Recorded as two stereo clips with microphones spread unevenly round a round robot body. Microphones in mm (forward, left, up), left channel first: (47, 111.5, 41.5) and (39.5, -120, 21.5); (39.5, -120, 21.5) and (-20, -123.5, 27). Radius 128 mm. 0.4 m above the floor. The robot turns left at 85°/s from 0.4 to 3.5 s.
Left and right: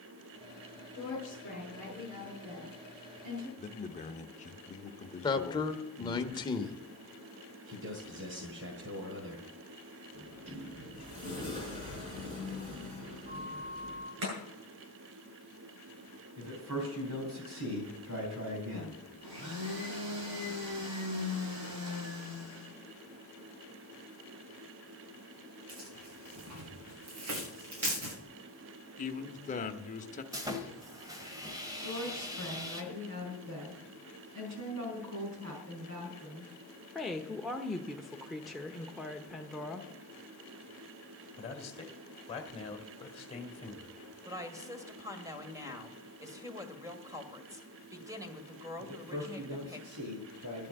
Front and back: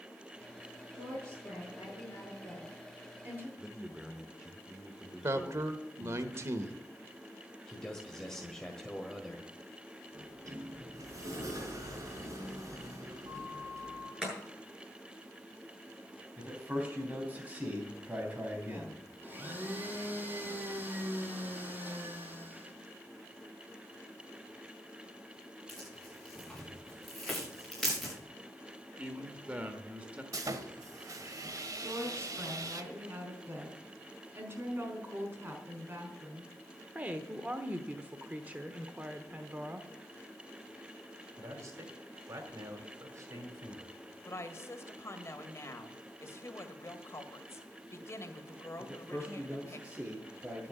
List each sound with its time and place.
0.9 s a woman speaking: 90° left, 7 m; by 3.5 s 125° right, 7 m
3.6 s a man speaking: 105° left, 0.8 m
5.2 s a man speaking: 160° left, 1.0 m
7.7 s a man speaking: 75° right, 1.7 m
10.1 s a sliding door: 155° right, 4.5 m
14.2 s chopping: 95° right, 8.5 m
16.4 s a man speaking: 115° right, 4 m
19.2 s a blender: 120° right, 3 m
25.7 s tearing paper: 85° right, 8 m
29.0 s a man speaking: 125° left, 1.1 m
30.3 s sawing: 165° right, 1.2 m
31.8 s a woman speaking: 125° right, 5 m
37.0 s a woman speaking: 170° right, 0.9 m
41.4 s a man speaking: 155° left, 2.0 m
44.2 s a woman speaking: 20° right, 1.9 m
48.8 s a man speaking: 110° right, 8 m